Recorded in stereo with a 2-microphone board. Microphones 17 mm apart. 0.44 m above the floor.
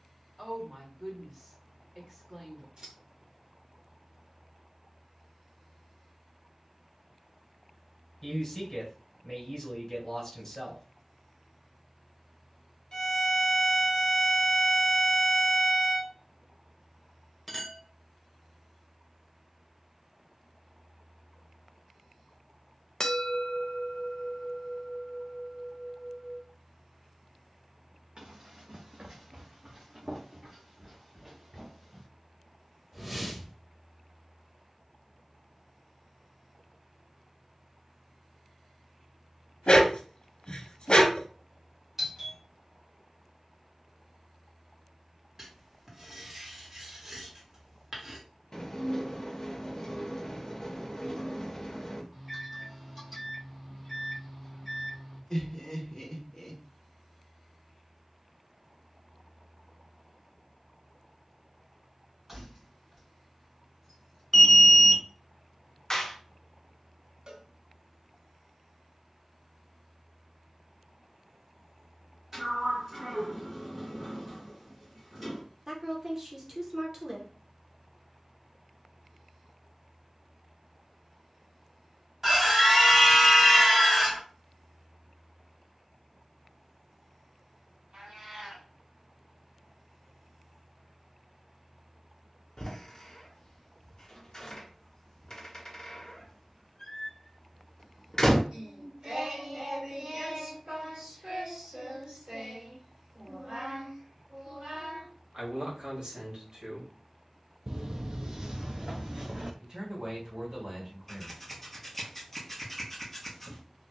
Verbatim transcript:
Oh my goodness! exclaimed He who seeketh may easily get lost himself. That girl thinks she's too smart to live. Il bel pas say, hurrah, hurrah. I will not condescend to. He turned away toward the ledge and grinned.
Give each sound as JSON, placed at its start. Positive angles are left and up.
{"t": 0.4, "sound": "a woman speaking", "side_deg": -5, "distance_m": 1.0}
{"t": 2.8, "sound": "scissors", "side_deg": -50, "distance_m": 1.9}
{"t": 8.2, "sound": "a man speaking", "side_deg": 30, "distance_m": 2.5}
{"t": 12.9, "sound": "a violin", "side_deg": 40, "distance_m": 1.2}
{"t": 17.5, "sound": "a clink", "side_deg": 15, "distance_m": 0.9}
{"t": 23.0, "sound": "a bell", "side_deg": 40, "distance_m": 0.5}
{"t": 28.2, "sound": "running footsteps", "side_deg": -75, "distance_m": 1.4}
{"t": 32.9, "sound": "a whoosh", "side_deg": -10, "distance_m": 0.8}
{"t": 39.7, "sound": "a dog barking", "side_deg": 65, "distance_m": 0.6}
{"t": 42.0, "sound": "a doorbell", "side_deg": -10, "distance_m": 1.4}
{"t": 45.4, "sound": "writing", "side_deg": -25, "distance_m": 1.1}
{"t": 48.5, "sound": "dishes clattering", "side_deg": 40, "distance_m": 1.0}
{"t": 52.1, "sound": "a microwave", "side_deg": -5, "distance_m": 2.5}
{"t": 55.3, "sound": "laughter", "side_deg": 30, "distance_m": 0.8}
{"t": 62.3, "sound": "keys jangling", "side_deg": -20, "distance_m": 2.5}
{"t": 64.3, "sound": "an alarm", "side_deg": 25, "distance_m": 0.5}
{"t": 65.9, "sound": "a clap", "side_deg": 45, "distance_m": 1.1}
{"t": 67.3, "sound": "a cowbell", "side_deg": -55, "distance_m": 0.7}
{"t": 72.3, "sound": "a sliding door", "side_deg": -15, "distance_m": 2.0}
{"t": 75.7, "sound": "a woman speaking", "side_deg": -20, "distance_m": 0.8}
{"t": 82.2, "sound": "a scream", "side_deg": -15, "distance_m": 2.5}
{"t": 87.9, "sound": "a cat meowing", "side_deg": -80, "distance_m": 2.0}
{"t": 92.6, "sound": "a door slam", "side_deg": 45, "distance_m": 1.1}
{"t": 98.5, "sound": "singing", "side_deg": -55, "distance_m": 2.0}
{"t": 105.3, "sound": "a man speaking", "side_deg": -50, "distance_m": 1.7}
{"t": 107.7, "sound": "footsteps", "side_deg": -45, "distance_m": 0.6}
{"t": 109.6, "sound": "a man speaking", "side_deg": -40, "distance_m": 2.5}
{"t": 111.1, "sound": "scissors", "side_deg": 5, "distance_m": 1.5}